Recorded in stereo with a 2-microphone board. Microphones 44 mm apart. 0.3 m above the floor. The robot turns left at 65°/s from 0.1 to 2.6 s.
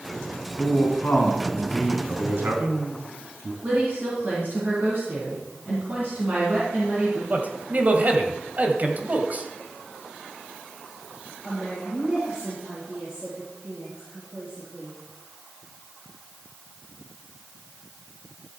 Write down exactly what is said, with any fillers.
Liddy still clings to her ghost theory and points to my wet and muddy boot. What? Name of heaven, I've kept books. A magnificent idea, said the Phoenix complacently.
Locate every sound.
0.6 s a man speaking: 80° left, 3.5 m; by 2.0 s 10° right, 3.5 m
2.1 s a man speaking: 55° right, 2.5 m; by 3.5 s 90° right, 2.5 m
3.6 s a woman speaking: 50° right (ahead or behind), 4 m
7.3 s a man speaking: 40° right (ahead or behind), 1.5 m
11.4 s a woman speaking: 25° right (ahead or behind), 4.5 m